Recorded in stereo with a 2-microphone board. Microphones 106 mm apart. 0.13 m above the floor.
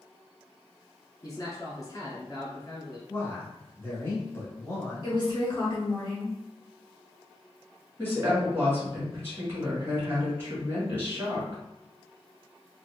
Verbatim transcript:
He snatched off his hat and bowed profoundly. Why, there ain't but one. It was three o'clock in the morning. Miss Appleblossom in particular had had a tremendous shock.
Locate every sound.
1.2 s a man speaking: 35° left (ahead or behind), 1.5 m
3.1 s a man speaking: 20° left (ahead or behind), 1.1 m
5.0 s a woman speaking: 35° left (ahead or behind), 1.6 m
8.0 s a woman speaking: 25° right (ahead or behind), 1.3 m